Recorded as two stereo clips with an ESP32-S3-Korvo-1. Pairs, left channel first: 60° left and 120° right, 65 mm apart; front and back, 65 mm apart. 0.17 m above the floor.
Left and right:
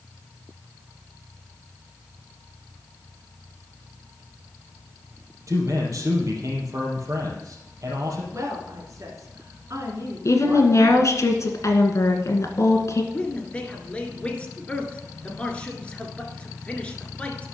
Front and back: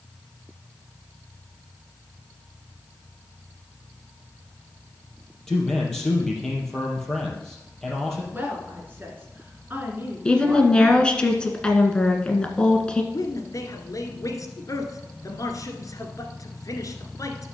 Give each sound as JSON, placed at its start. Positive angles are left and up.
{"t": 5.5, "sound": "a man speaking", "azimuth_deg": -85, "distance_m": 3.5}
{"t": 8.3, "sound": "a woman speaking", "azimuth_deg": -130, "distance_m": 2.5}
{"t": 10.2, "sound": "a woman speaking", "azimuth_deg": 70, "distance_m": 1.7}
{"t": 13.1, "sound": "a man speaking", "azimuth_deg": -10, "distance_m": 1.9}